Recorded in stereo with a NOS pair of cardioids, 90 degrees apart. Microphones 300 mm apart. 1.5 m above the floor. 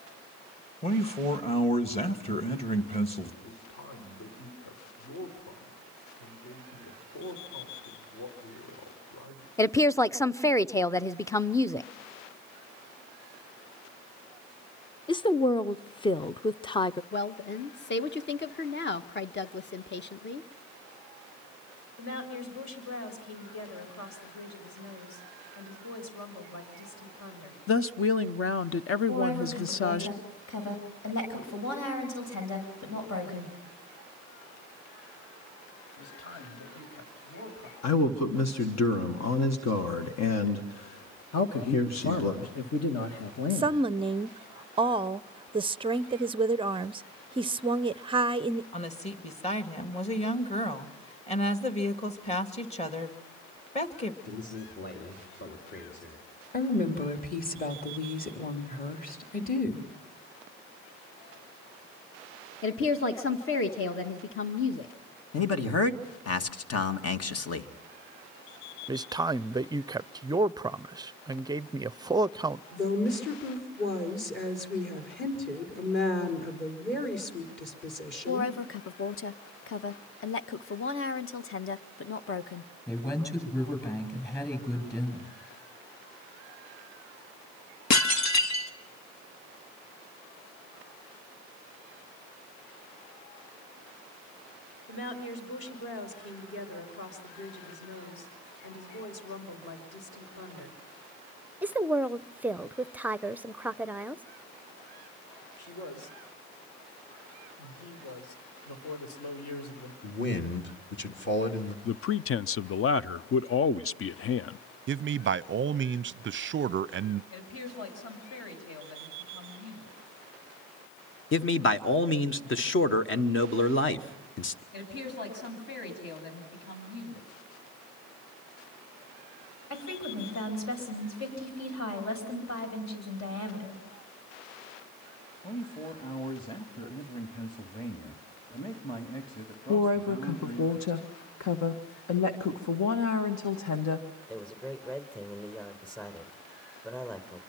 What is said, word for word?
twenty-four hours after entering Pennsylvania, it appears like some fairy tale that has become music. Is the world filled with tigers? Well then, say what you think of her now, cried Douglas impatiently. The mountaineer's bushy brows came together across the bridge of his nose, and his voice rumbled like distant thunder. Thus wheeling round did every one his visage cover, and let cook for one hour until tender, but not broken. I will put Mister Durham on his guard, and how could he she look if we did not have land? Summoning all the strength of his withered arms, he swung it high in the... On the seat beside him was a young girl, and as the vehicles passed each other, Beth gave... I remember a piece about Louise at Warminghurst. I do. It appears like some fairy tale that has become music. Anybody heard? Asked Tom anxiously. It is time that you kept your promise and gave me a full account. Though Mister Booth was, as we have hinted, a man of a very sweet disposition. Pour over a cup of water, cover, and let cook for one hour until tender, but not broken. They went to the river bank and had a good dinner. The mountaineer's bushy brows came together across the bridge of his nose, and his voice rumbled like distant thunder. Is the world filled with tigers and crocodiles? She was. And he was, before the slow years of the wind, which had fallen in the... The pretense of the latter would always be at hand. Give me by all means the shorter and... It appears like some fairy tale that has become music. Give me by all means the shorter and nobler life. It's... It appears like some fairy tale that has become music. I frequently found specimens fifty feet high, less than five inches in diameter. twenty-four hours after entering Pennsylvania, I make my exit across... Pour over a cup of water, cover, and let cook for one hour until tender. There was a great red thing in the yard beside it, but I like what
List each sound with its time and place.
0.8 s a man speaking: 20° left, 2 m
3.4 s a man speaking: 60° left, 4 m
9.6 s a woman speaking: 10° left, 0.6 m
15.1 s a woman speaking: 15° left, 0.6 m
17.1 s a woman speaking: 35° left, 1.4 m
22.0 s a woman speaking: 60° left, 6.5 m
27.7 s a woman speaking: 45° left, 0.9 m
29.1 s a woman speaking: 70° left, 6.5 m
36.0 s a man speaking: 50° left, 8 m
37.8 s a man speaking: 60° left, 1.5 m
41.3 s a man speaking: 55° left, 2.5 m
43.5 s a woman speaking: 20° right, 0.5 m
48.7 s a woman speaking: 20° left, 2.5 m
54.2 s a man speaking: 35° left, 4 m
56.5 s a woman speaking: 30° left, 3 m
62.6 s a woman speaking: 45° left, 1.9 m
65.3 s a man speaking: 55° left, 1.9 m
68.9 s a man speaking: 15° right, 0.5 m
72.7 s a woman speaking: 40° left, 5 m
78.3 s a woman speaking: 45° left, 1.1 m
82.9 s a woman speaking: 10° left, 8.5 m
87.9 s dishes clattering: 70° left, 1.5 m
94.9 s a woman speaking: 50° left, 5.5 m
101.6 s a woman speaking: 5° right, 0.6 m
105.6 s a man speaking: 65° left, 4.5 m
110.0 s a man speaking: 35° left, 2.5 m
111.8 s a man speaking: 50° left, 0.6 m
114.9 s a man speaking: 40° right, 0.6 m
117.3 s a woman speaking: 55° left, 6.5 m
121.3 s a man speaking: 40° left, 1.2 m
124.7 s a woman speaking: 55° left, 10 m
129.7 s a woman speaking: 65° left, 9.5 m
135.4 s a man speaking: 15° left, 2 m
139.7 s a woman speaking: 65° left, 1.6 m
144.3 s a man speaking: 5° left, 5.5 m